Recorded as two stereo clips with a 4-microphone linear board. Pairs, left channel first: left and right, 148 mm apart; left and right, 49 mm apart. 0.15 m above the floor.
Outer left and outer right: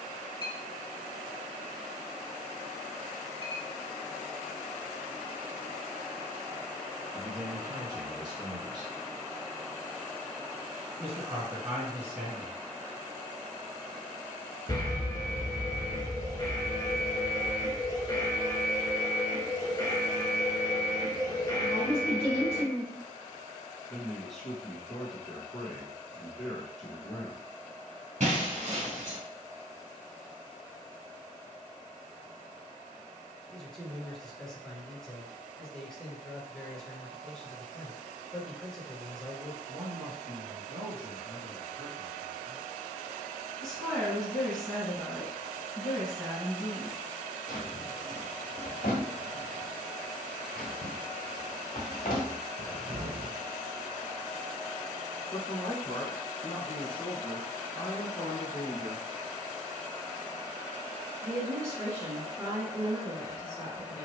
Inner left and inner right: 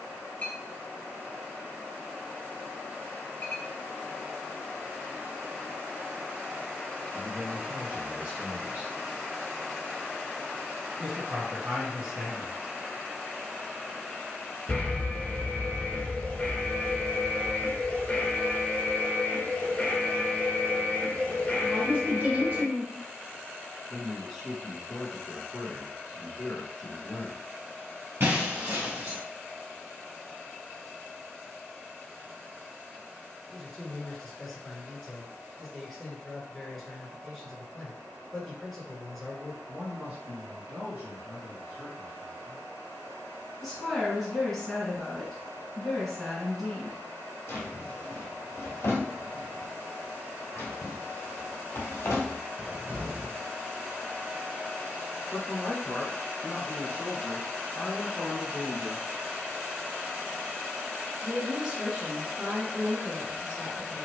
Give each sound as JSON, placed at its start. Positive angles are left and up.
{"t": 0.4, "sound": "a clink", "side_deg": 35, "distance_m": 0.8}
{"t": 7.1, "sound": "a man speaking", "side_deg": -30, "distance_m": 1.7}
{"t": 11.0, "sound": "a man speaking", "side_deg": -15, "distance_m": 1.2}
{"t": 14.7, "sound": "an alarm", "side_deg": 30, "distance_m": 1.0}
{"t": 21.6, "sound": "a woman speaking", "side_deg": -40, "distance_m": 1.8}
{"t": 23.9, "sound": "a man speaking", "side_deg": 0, "distance_m": 1.4}
{"t": 28.2, "sound": "breaking glass", "side_deg": -50, "distance_m": 1.9}
{"t": 33.5, "sound": "a man speaking", "side_deg": 5, "distance_m": 1.8}
{"t": 39.7, "sound": "a man speaking", "side_deg": -25, "distance_m": 1.9}
{"t": 43.6, "sound": "a woman speaking", "side_deg": 5, "distance_m": 1.5}
{"t": 47.5, "sound": "a drawer", "side_deg": 70, "distance_m": 1.2}
{"t": 52.6, "sound": "a cupboard door", "side_deg": -40, "distance_m": 0.8}
{"t": 55.3, "sound": "a man speaking", "side_deg": 35, "distance_m": 1.5}
{"t": 61.2, "sound": "a woman speaking", "side_deg": -20, "distance_m": 1.8}